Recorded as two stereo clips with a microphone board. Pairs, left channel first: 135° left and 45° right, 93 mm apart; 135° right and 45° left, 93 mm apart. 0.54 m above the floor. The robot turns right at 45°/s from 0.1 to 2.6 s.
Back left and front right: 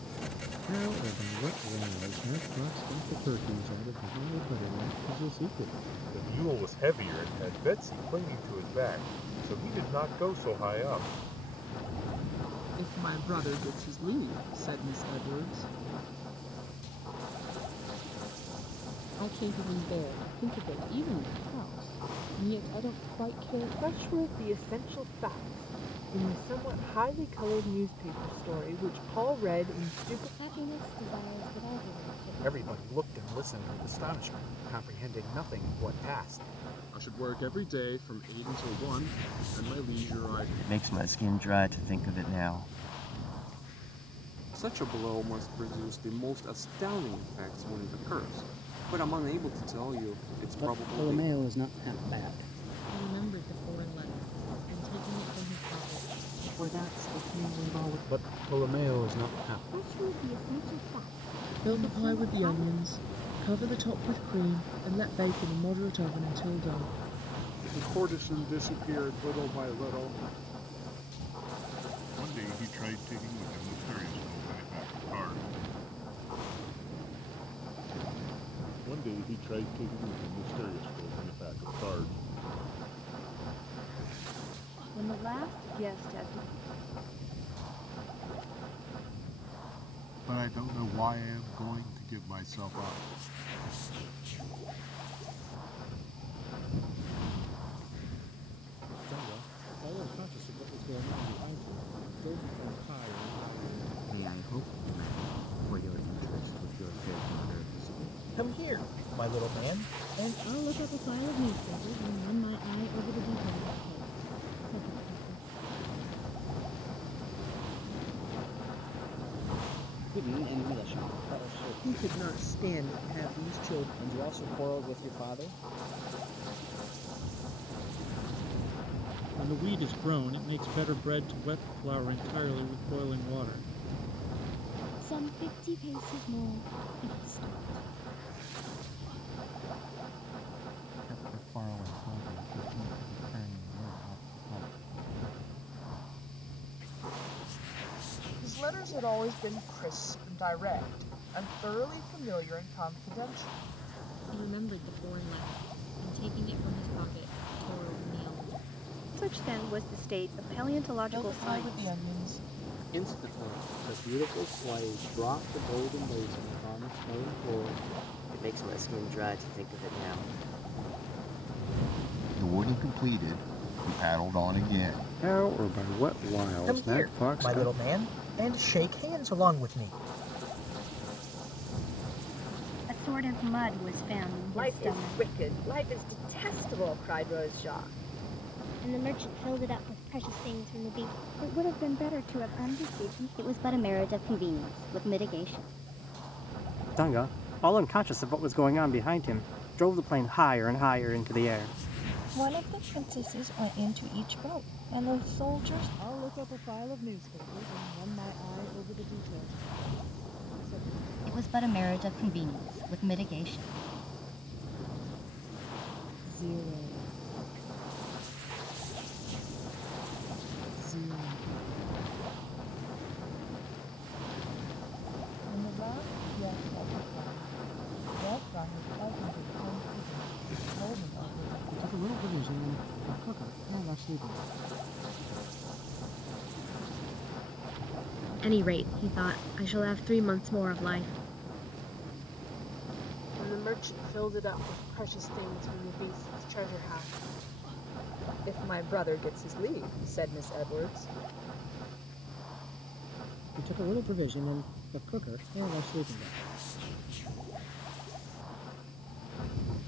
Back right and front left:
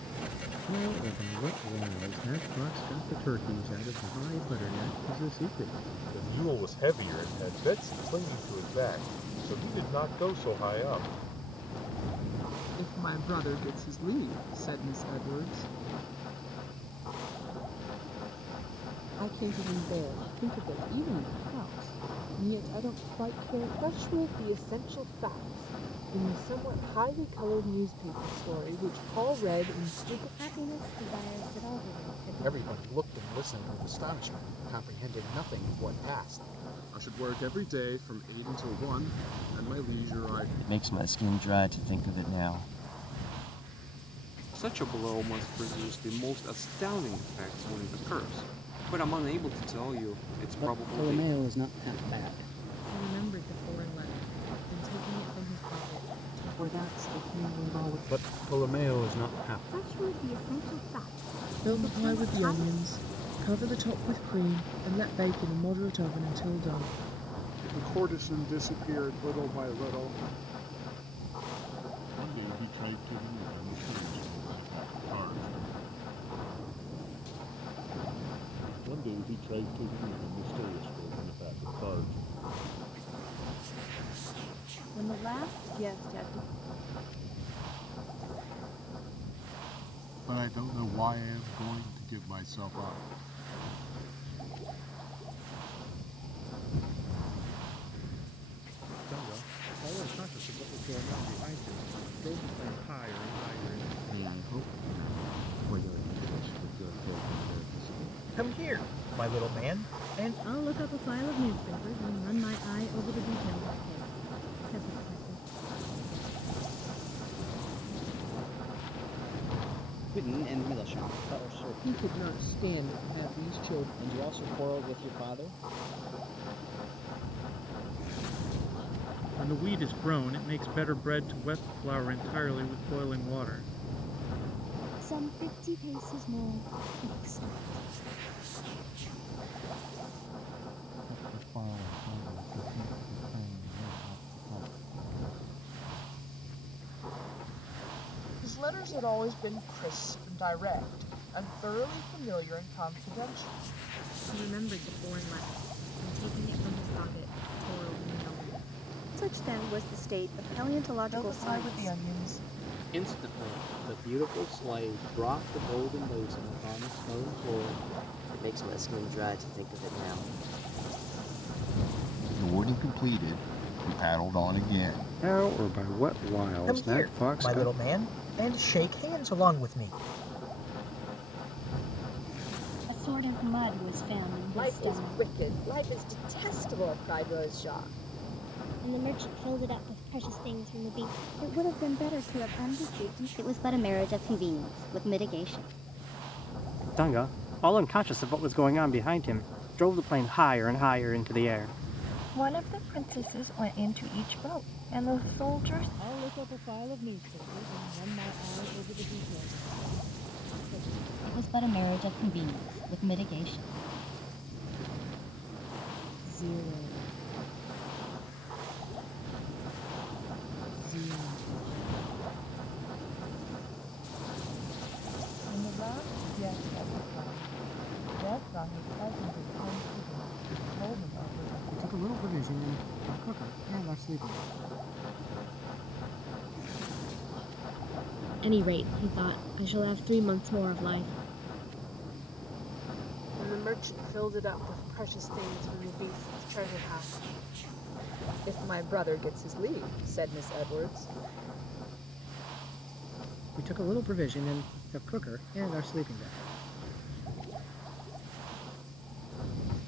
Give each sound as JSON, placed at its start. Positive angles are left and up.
{"t": 0.7, "sound": "a man speaking", "azimuth_deg": -145}
{"t": 6.1, "sound": "a man speaking", "azimuth_deg": -100}
{"t": 12.8, "sound": "a woman speaking", "azimuth_deg": -90}
{"t": 19.2, "sound": "a woman speaking", "azimuth_deg": 95}
{"t": 23.8, "sound": "a woman speaking", "azimuth_deg": 25}
{"t": 30.4, "sound": "a woman speaking", "azimuth_deg": 165}
{"t": 32.4, "sound": "a man speaking", "azimuth_deg": 10}
{"t": 36.9, "sound": "a man speaking", "azimuth_deg": 90}
{"t": 40.6, "sound": "a man speaking", "azimuth_deg": -155}
{"t": 44.5, "sound": "a man speaking", "azimuth_deg": -60}
{"t": 50.6, "sound": "a man speaking", "azimuth_deg": 0}
{"t": 52.9, "sound": "a woman speaking", "azimuth_deg": 175}
{"t": 56.6, "sound": "a woman speaking", "azimuth_deg": 10}
{"t": 58.1, "sound": "a man speaking", "azimuth_deg": -75}
{"t": 59.7, "sound": "a woman speaking", "azimuth_deg": -55}
{"t": 61.6, "sound": "a woman speaking", "azimuth_deg": 0}
{"t": 67.7, "sound": "a man speaking", "azimuth_deg": 5}
{"t": 72.2, "sound": "a man speaking", "azimuth_deg": 30}
{"t": 78.8, "sound": "a man speaking", "azimuth_deg": 40}
{"t": 85.0, "sound": "a woman speaking", "azimuth_deg": -95}
{"t": 90.3, "sound": "a man speaking", "azimuth_deg": 5}
{"t": 99.1, "sound": "a man speaking", "azimuth_deg": -30}
{"t": 104.1, "sound": "a man speaking", "azimuth_deg": 80}
{"t": 108.4, "sound": "a man speaking", "azimuth_deg": 120}
{"t": 110.4, "sound": "a woman speaking", "azimuth_deg": 145}
{"t": 120.1, "sound": "a man speaking", "azimuth_deg": -45}
{"t": 121.8, "sound": "a woman speaking", "azimuth_deg": -170}
{"t": 124.0, "sound": "a man speaking", "azimuth_deg": 80}
{"t": 129.4, "sound": "a man speaking", "azimuth_deg": -60}
{"t": 135.0, "sound": "a woman speaking", "azimuth_deg": 105}
{"t": 141.1, "sound": "a man speaking", "azimuth_deg": 40}
{"t": 148.4, "sound": "a woman speaking", "azimuth_deg": -175}
{"t": 154.3, "sound": "a woman speaking", "azimuth_deg": 160}
{"t": 159.2, "sound": "a woman speaking", "azimuth_deg": 20}
{"t": 161.1, "sound": "a woman speaking", "azimuth_deg": -75}
{"t": 162.9, "sound": "a man speaking", "azimuth_deg": 135}
{"t": 168.3, "sound": "a man speaking", "azimuth_deg": 15}
{"t": 172.4, "sound": "a man speaking", "azimuth_deg": -95}
{"t": 175.2, "sound": "a man speaking", "azimuth_deg": 165}
{"t": 176.7, "sound": "a man speaking", "azimuth_deg": -90}
{"t": 182.9, "sound": "a woman speaking", "azimuth_deg": 30}
{"t": 184.6, "sound": "a woman speaking", "azimuth_deg": -155}
{"t": 188.8, "sound": "a woman speaking", "azimuth_deg": 30}
{"t": 191.4, "sound": "a woman speaking", "azimuth_deg": -165}
{"t": 193.4, "sound": "a woman speaking", "azimuth_deg": -25}
{"t": 197.0, "sound": "a man speaking", "azimuth_deg": 165}
{"t": 202.3, "sound": "a woman speaking", "azimuth_deg": -65}
{"t": 206.0, "sound": "a woman speaking", "azimuth_deg": 15}
{"t": 211.3, "sound": "a woman speaking", "azimuth_deg": -135}
{"t": 216.2, "sound": "a woman speaking", "azimuth_deg": -115}
{"t": 220.8, "sound": "a woman speaking", "azimuth_deg": 10}
{"t": 225.5, "sound": "a woman speaking", "azimuth_deg": 165}
{"t": 231.7, "sound": "a man speaking", "azimuth_deg": -10}
{"t": 238.4, "sound": "a woman speaking", "azimuth_deg": 50}
{"t": 243.4, "sound": "a woman speaking", "azimuth_deg": 90}
{"t": 248.5, "sound": "a woman speaking", "azimuth_deg": 85}
{"t": 253.6, "sound": "a man speaking", "azimuth_deg": -45}